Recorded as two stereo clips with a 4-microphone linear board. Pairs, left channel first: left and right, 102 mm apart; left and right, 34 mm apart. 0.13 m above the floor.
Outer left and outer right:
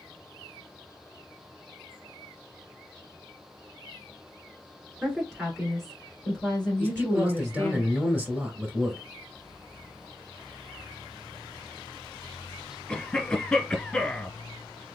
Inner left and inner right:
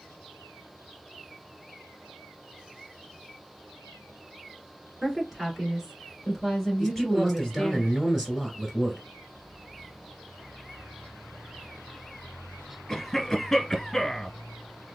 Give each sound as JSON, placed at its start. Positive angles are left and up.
{"t": 5.0, "sound": "a woman speaking", "side_deg": -10, "distance_m": 2.0}
{"t": 6.8, "sound": "a man speaking", "side_deg": -15, "distance_m": 1.5}
{"t": 12.9, "sound": "a cough", "side_deg": 10, "distance_m": 1.4}